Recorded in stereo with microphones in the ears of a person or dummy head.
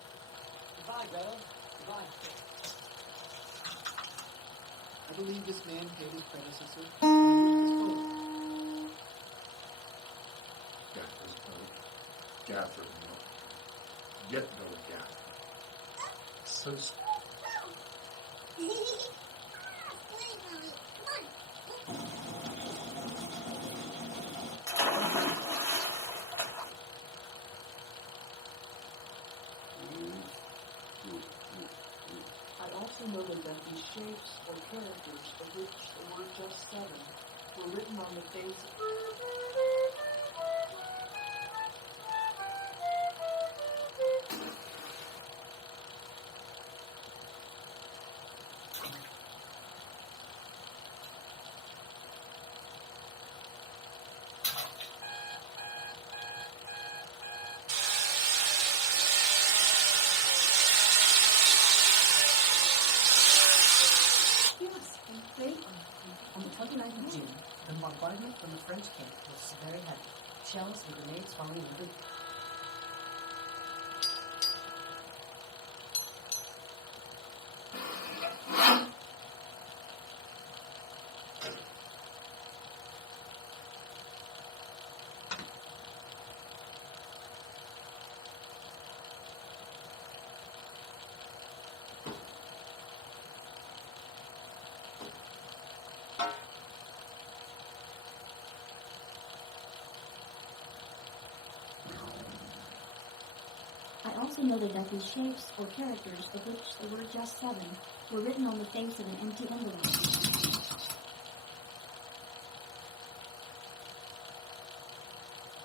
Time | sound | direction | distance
0.8 | a man speaking | 35° right (ahead or behind) | 0.8 m
2.2 | tearing paper | 45° left (ahead or behind) | 1.2 m
5.1 | a man speaking | 45° right (ahead or behind) | 0.6 m
7.0 | a guitar | 75° left (ahead or behind) | 0.9 m
10.9 | a man speaking | 55° left (ahead or behind) | 1.2 m
16.0 | a child speaking | 45° right (ahead or behind) | 0.6 m
21.9 | boiling | 40° left (ahead or behind) | 1.4 m
24.7 | a splash | 20° left (ahead or behind) | 0.6 m
29.8 | laughter | 45° left (ahead or behind) | 1.2 m
32.6 | a woman speaking | 25° left (ahead or behind) | 0.8 m
38.8 | a flute | 15° left (ahead or behind) | 0.9 m
44.3 | a splash | 50° left (ahead or behind) | 0.8 m
48.7 | a splash | 40° left (ahead or behind) | 0.9 m
55.0 | an alarm clock | 15° right (ahead or behind) | 1.5 m
57.7 | hammering | 50° right (ahead or behind) | 0.7 m
64.6 | a woman speaking | 55° left (ahead or behind) | 0.8 m
66.3 | a man speaking | 70° right (ahead or behind) | 0.7 m
72.0 | a violin | 5° left (ahead or behind) | 0.6 m
74.0 | tapping | 60° left (ahead or behind) | 0.6 m
77.7 | sawing | 45° left (ahead or behind) | 0.8 m
81.4 | a gunshot | 20° right (ahead or behind) | 1.3 m
85.3 | snoring | 70° left (ahead or behind) | 0.8 m
92.0 | a thud | 40° left (ahead or behind) | 1.3 m
96.2 | a snare drum | 35° left (ahead or behind) | 1.4 m
101.8 | an explosion | 65° right (ahead or behind) | 0.7 m
104.0 | a woman speaking | 65° left (ahead or behind) | 1.0 m
109.8 | a drill | 35° left (ahead or behind) | 1.3 m